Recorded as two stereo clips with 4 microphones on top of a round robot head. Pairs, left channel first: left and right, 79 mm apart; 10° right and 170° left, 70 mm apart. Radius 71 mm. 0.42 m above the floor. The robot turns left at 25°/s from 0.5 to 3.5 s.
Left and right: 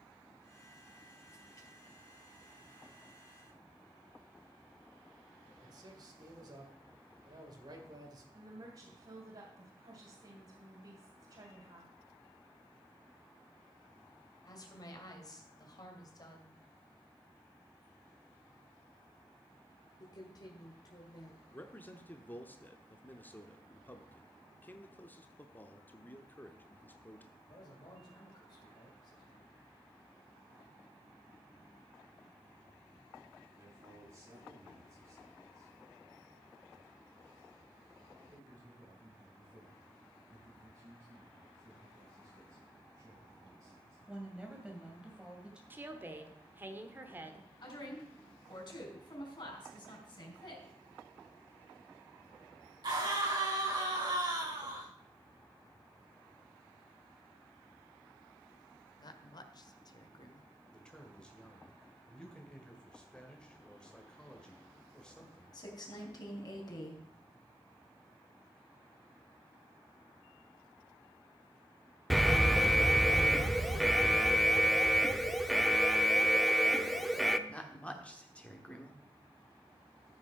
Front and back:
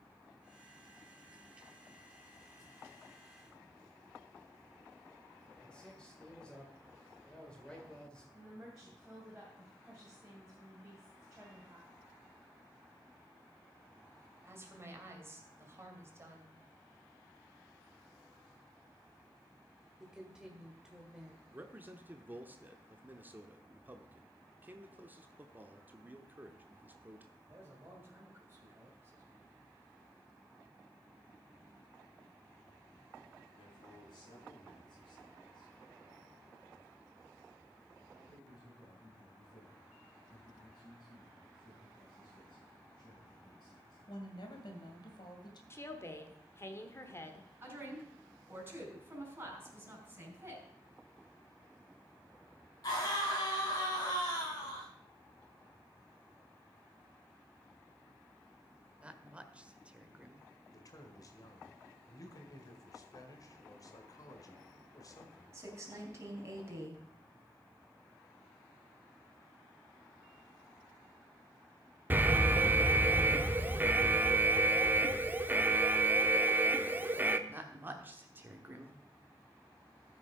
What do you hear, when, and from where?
5.6 s a man speaking: 85° right, 2 m
8.3 s a woman speaking: 110° right, 2.5 m
14.4 s a woman speaking: 120° left, 2.5 m
20.0 s a woman speaking: 95° left, 1.7 m
21.5 s a man speaking: 135° left, 0.9 m
27.5 s a man speaking: 115° left, 2.5 m
33.6 s a man speaking: 35° right, 5 m
38.2 s a man speaking: 50° right, 6 m
44.1 s a woman speaking: 10° right, 2.5 m
45.7 s a woman speaking: 40° right, 1.4 m
47.6 s a woman speaking: 115° left, 4.5 m
52.8 s a scream: 50° right, 4.5 m
59.0 s a woman speaking: 100° left, 1.3 m
60.7 s a man speaking: 10° left, 1.8 m
65.5 s a woman speaking: 125° left, 3.5 m
72.1 s an alarm: straight behind, 0.8 m
77.5 s a woman speaking: 150° left, 1.4 m